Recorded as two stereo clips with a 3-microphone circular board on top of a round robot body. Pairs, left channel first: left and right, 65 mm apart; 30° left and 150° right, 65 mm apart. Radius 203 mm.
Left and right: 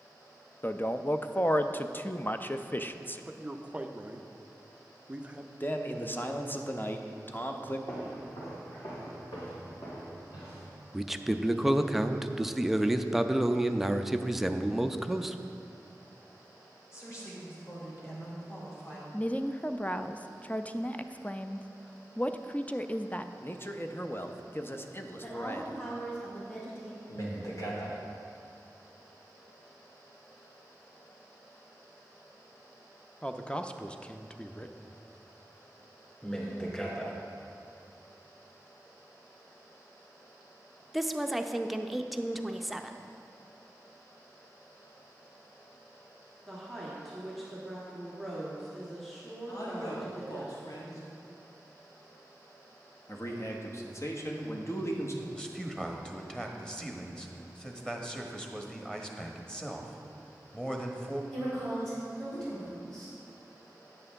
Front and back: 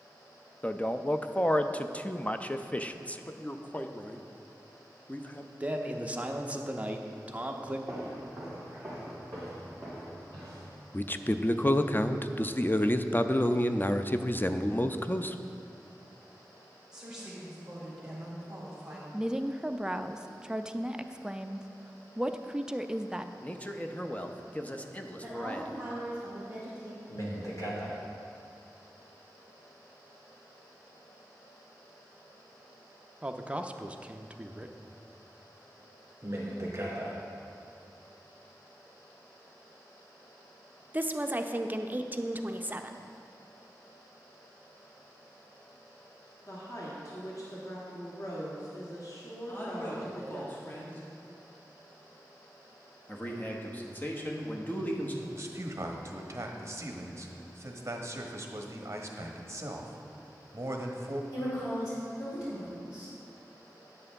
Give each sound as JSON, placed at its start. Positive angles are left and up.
{"t": 0.6, "sound": "a man speaking", "azimuth_deg": 75, "distance_m": 0.6}
{"t": 3.3, "sound": "a man speaking", "azimuth_deg": -25, "distance_m": 0.8}
{"t": 5.6, "sound": "a man speaking", "azimuth_deg": 145, "distance_m": 0.9}
{"t": 7.9, "sound": "footsteps", "azimuth_deg": 125, "distance_m": 2.5}
{"t": 10.9, "sound": "a man speaking", "azimuth_deg": -10, "distance_m": 0.7}
{"t": 16.9, "sound": "a woman speaking", "azimuth_deg": 130, "distance_m": 3.0}
{"t": 19.1, "sound": "a woman speaking", "azimuth_deg": 140, "distance_m": 0.6}
{"t": 23.4, "sound": "a man speaking", "azimuth_deg": 80, "distance_m": 0.9}
{"t": 25.2, "sound": "a woman speaking", "azimuth_deg": 135, "distance_m": 3.0}
{"t": 27.1, "sound": "a man speaking", "azimuth_deg": 65, "distance_m": 3.0}
{"t": 33.2, "sound": "a man speaking", "azimuth_deg": 150, "distance_m": 0.7}
{"t": 36.2, "sound": "a man speaking", "azimuth_deg": 160, "distance_m": 3.0}
{"t": 40.9, "sound": "a woman speaking", "azimuth_deg": 180, "distance_m": 0.8}
{"t": 46.5, "sound": "a woman speaking", "azimuth_deg": 0, "distance_m": 1.6}
{"t": 49.5, "sound": "a man speaking", "azimuth_deg": 85, "distance_m": 1.7}
{"t": 53.1, "sound": "a man speaking", "azimuth_deg": 80, "distance_m": 1.6}
{"t": 55.2, "sound": "a man speaking", "azimuth_deg": 165, "distance_m": 1.3}
{"t": 61.3, "sound": "a woman speaking", "azimuth_deg": 10, "distance_m": 3.5}